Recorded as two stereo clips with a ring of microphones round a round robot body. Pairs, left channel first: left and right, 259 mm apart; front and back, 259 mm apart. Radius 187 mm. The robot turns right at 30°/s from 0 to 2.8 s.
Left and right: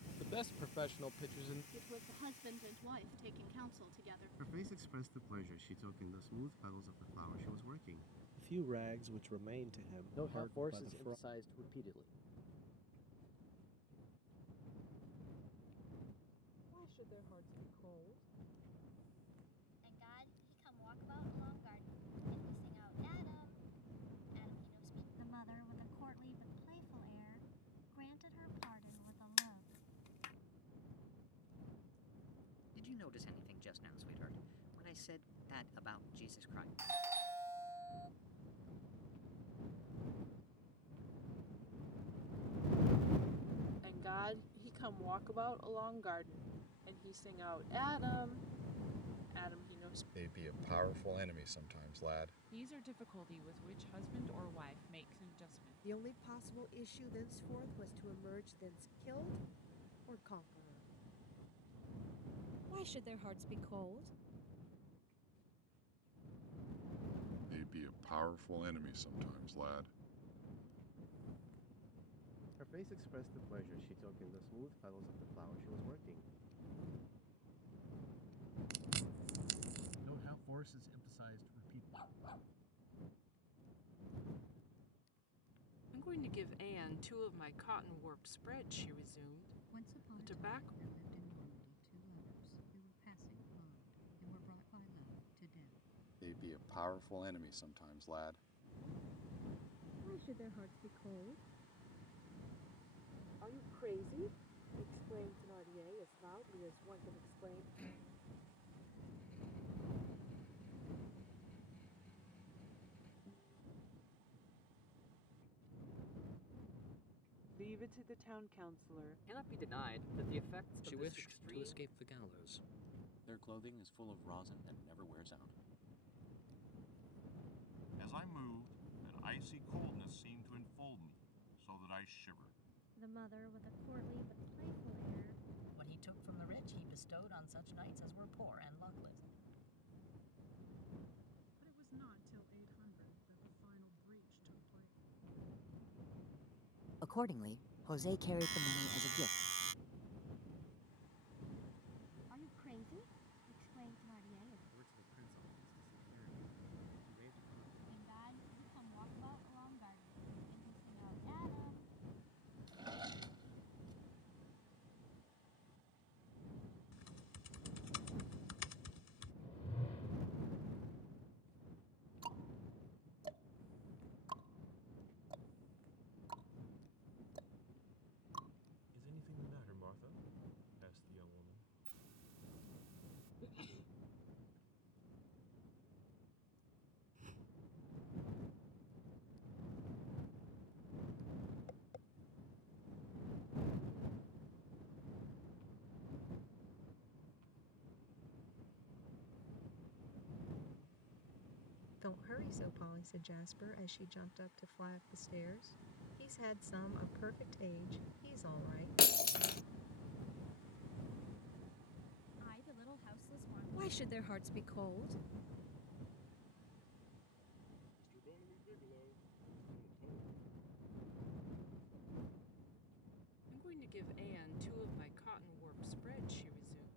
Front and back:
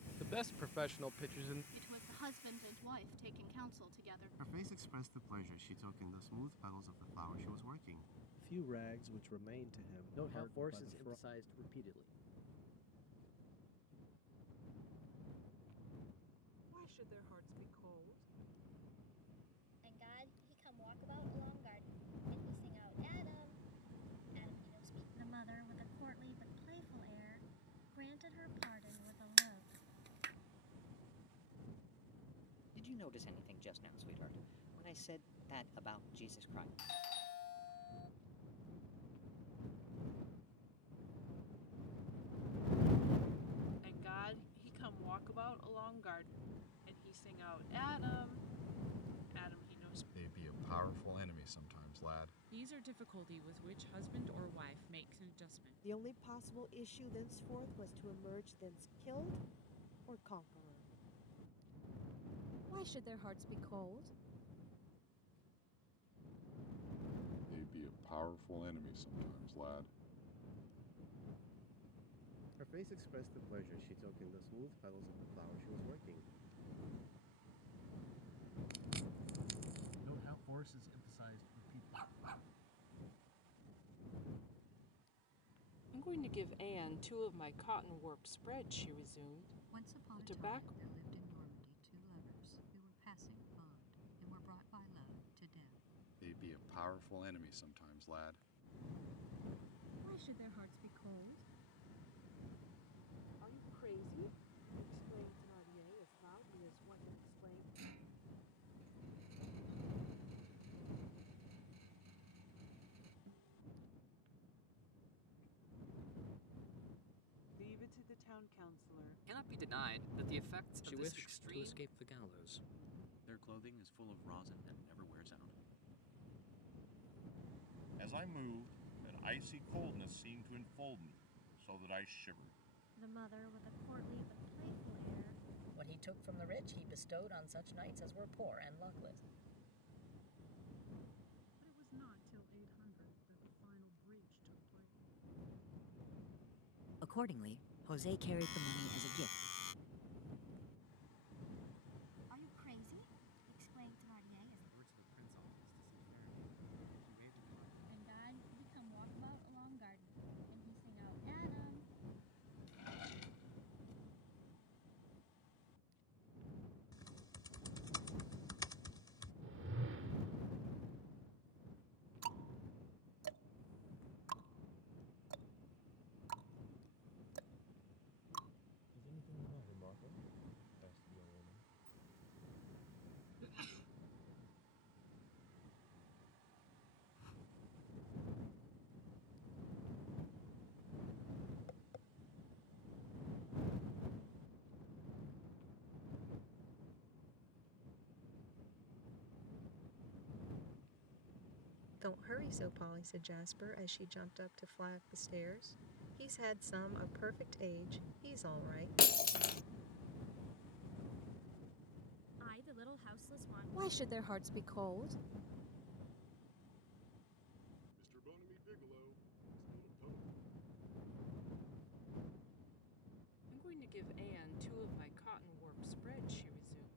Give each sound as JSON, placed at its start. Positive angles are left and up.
{"t": 0.2, "sound": "a man speaking", "azimuth_deg": 75}
{"t": 1.7, "sound": "a woman speaking", "azimuth_deg": -175}
{"t": 4.4, "sound": "a man speaking", "azimuth_deg": -150}
{"t": 8.4, "sound": "a man speaking", "azimuth_deg": -40}
{"t": 10.2, "sound": "a man speaking", "azimuth_deg": 20}
{"t": 16.7, "sound": "a woman speaking", "azimuth_deg": 165}
{"t": 19.8, "sound": "a woman speaking", "azimuth_deg": 120}
{"t": 25.1, "sound": "a woman speaking", "azimuth_deg": 135}
{"t": 28.6, "sound": "a crack", "azimuth_deg": 130}
{"t": 32.8, "sound": "a man speaking", "azimuth_deg": 65}
{"t": 36.8, "sound": "a doorbell", "azimuth_deg": -10}
{"t": 43.8, "sound": "a woman speaking", "azimuth_deg": -15}
{"t": 50.1, "sound": "a man speaking", "azimuth_deg": -45}
{"t": 52.5, "sound": "a woman speaking", "azimuth_deg": 180}
{"t": 55.8, "sound": "a woman speaking", "azimuth_deg": 55}
{"t": 62.7, "sound": "a woman speaking", "azimuth_deg": -125}
{"t": 67.5, "sound": "a man speaking", "azimuth_deg": -75}
{"t": 72.6, "sound": "a man speaking", "azimuth_deg": -175}
{"t": 78.7, "sound": "chewing", "azimuth_deg": -120}
{"t": 80.0, "sound": "a man speaking", "azimuth_deg": -135}
{"t": 81.9, "sound": "a dog barking", "azimuth_deg": 165}
{"t": 85.9, "sound": "a woman speaking", "azimuth_deg": 65}
{"t": 89.7, "sound": "a woman speaking", "azimuth_deg": 155}
{"t": 96.2, "sound": "a man speaking", "azimuth_deg": 15}
{"t": 100.0, "sound": "a woman speaking", "azimuth_deg": -175}
{"t": 103.4, "sound": "a woman speaking", "azimuth_deg": -10}
{"t": 107.8, "sound": "a rattle", "azimuth_deg": 175}
{"t": 113.3, "sound": "a guitar", "azimuth_deg": 170}
{"t": 117.6, "sound": "a woman speaking", "azimuth_deg": -5}
{"t": 119.3, "sound": "a man speaking", "azimuth_deg": 175}
{"t": 120.8, "sound": "a man speaking", "azimuth_deg": 45}
{"t": 123.3, "sound": "a man speaking", "azimuth_deg": 20}
{"t": 128.0, "sound": "a man speaking", "azimuth_deg": 125}
{"t": 133.0, "sound": "a woman speaking", "azimuth_deg": -145}
{"t": 135.8, "sound": "a man speaking", "azimuth_deg": 130}
{"t": 141.6, "sound": "a woman speaking", "azimuth_deg": -130}
{"t": 147.0, "sound": "a man speaking", "azimuth_deg": 15}
{"t": 148.4, "sound": "a buzzer", "azimuth_deg": -55}
{"t": 152.3, "sound": "a woman speaking", "azimuth_deg": -175}
{"t": 154.7, "sound": "a man speaking", "azimuth_deg": -145}
{"t": 157.9, "sound": "a woman speaking", "azimuth_deg": 130}
{"t": 162.7, "sound": "a drawer", "azimuth_deg": -15}
{"t": 166.9, "sound": "typing on a keyboard", "azimuth_deg": 75}
{"t": 169.4, "sound": "a whoosh", "azimuth_deg": 160}
{"t": 172.2, "sound": "ticking", "azimuth_deg": -165}
{"t": 178.9, "sound": "a man speaking", "azimuth_deg": -75}
{"t": 181.8, "sound": "a hiss", "azimuth_deg": -100}
{"t": 183.4, "sound": "a sneeze", "azimuth_deg": 165}
{"t": 187.2, "sound": "a whoosh", "azimuth_deg": -30}
{"t": 191.7, "sound": "tapping", "azimuth_deg": 40}
{"t": 202.0, "sound": "a woman speaking", "azimuth_deg": 145}
{"t": 209.0, "sound": "breaking glass", "azimuth_deg": 45}
{"t": 212.4, "sound": "a woman speaking", "azimuth_deg": 150}
{"t": 213.8, "sound": "a woman speaking", "azimuth_deg": 110}
{"t": 218.0, "sound": "a man speaking", "azimuth_deg": 155}
{"t": 223.5, "sound": "a woman speaking", "azimuth_deg": 45}